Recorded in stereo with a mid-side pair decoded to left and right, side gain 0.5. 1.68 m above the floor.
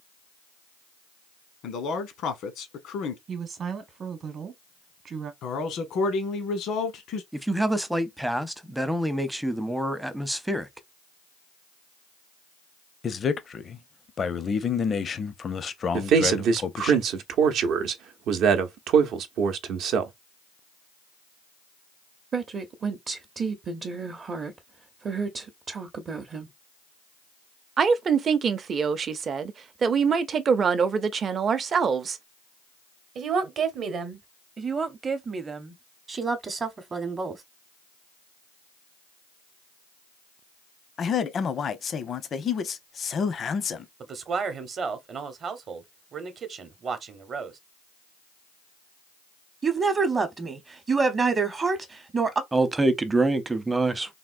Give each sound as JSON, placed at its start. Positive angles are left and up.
{"t": 1.6, "sound": "a man speaking", "azimuth_deg": 70, "distance_m": 0.9}
{"t": 3.3, "sound": "a woman speaking", "azimuth_deg": -50, "distance_m": 1.0}
{"t": 5.4, "sound": "a man speaking", "azimuth_deg": 65, "distance_m": 0.8}
{"t": 7.3, "sound": "a man speaking", "azimuth_deg": -5, "distance_m": 0.5}
{"t": 13.0, "sound": "a man speaking", "azimuth_deg": 40, "distance_m": 0.5}
{"t": 15.9, "sound": "a man speaking", "azimuth_deg": -70, "distance_m": 0.6}
{"t": 22.3, "sound": "a woman speaking", "azimuth_deg": -45, "distance_m": 0.6}
{"t": 27.8, "sound": "a woman speaking", "azimuth_deg": -45, "distance_m": 0.5}
{"t": 33.1, "sound": "a woman speaking", "azimuth_deg": -60, "distance_m": 0.9}
{"t": 34.6, "sound": "a woman speaking", "azimuth_deg": -35, "distance_m": 0.6}
{"t": 36.1, "sound": "a woman speaking", "azimuth_deg": -40, "distance_m": 0.8}
{"t": 41.0, "sound": "a man speaking", "azimuth_deg": 45, "distance_m": 0.6}
{"t": 44.0, "sound": "a man speaking", "azimuth_deg": -50, "distance_m": 0.8}
{"t": 49.6, "sound": "a woman speaking", "azimuth_deg": -35, "distance_m": 0.7}
{"t": 52.5, "sound": "a man speaking", "azimuth_deg": -20, "distance_m": 0.6}